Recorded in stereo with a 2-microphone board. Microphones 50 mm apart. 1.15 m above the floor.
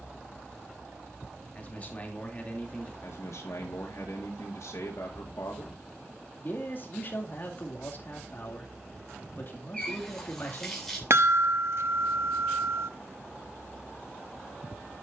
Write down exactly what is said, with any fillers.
Has Miss Langmore had anything to... Has Miss Langmore had anything to say about her father? Yes, you shall have the lost half hour, but you must look after my son.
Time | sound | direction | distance
1.6 | a man speaking | 30° left (ahead or behind) | 2.5 m
3.0 | a man speaking | 80° left | 1.8 m
6.4 | a man speaking | 45° left (ahead or behind) | 2 m
9.7 | a running tap | 5° left (ahead or behind) | 3 m
11.1 | a chime | 60° right (ahead or behind) | 0.8 m